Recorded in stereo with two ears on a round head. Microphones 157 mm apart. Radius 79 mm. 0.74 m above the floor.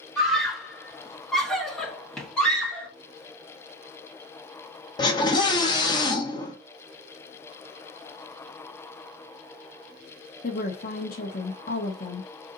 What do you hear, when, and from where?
0.2 s a scream: centre (ahead or behind), 1.6 m; by 2.9 s 5° left (ahead or behind), 1.1 m
5.0 s a scream: 25° left (ahead or behind), 1.1 m
10.4 s a woman speaking: 50° left (ahead or behind), 0.8 m